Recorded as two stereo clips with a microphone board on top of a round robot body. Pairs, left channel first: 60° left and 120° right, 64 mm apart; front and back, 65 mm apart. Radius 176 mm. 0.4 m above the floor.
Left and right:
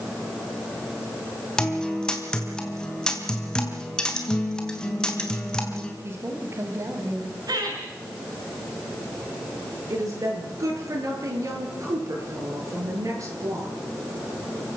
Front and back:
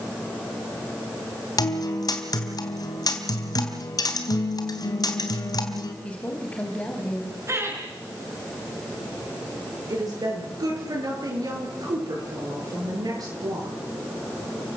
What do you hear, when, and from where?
1.6 s a guitar: 20° right, 3 m
6.0 s a man speaking: 70° right, 3.5 m
7.5 s laughter: 135° right, 8 m
9.9 s a woman speaking: 155° right, 9 m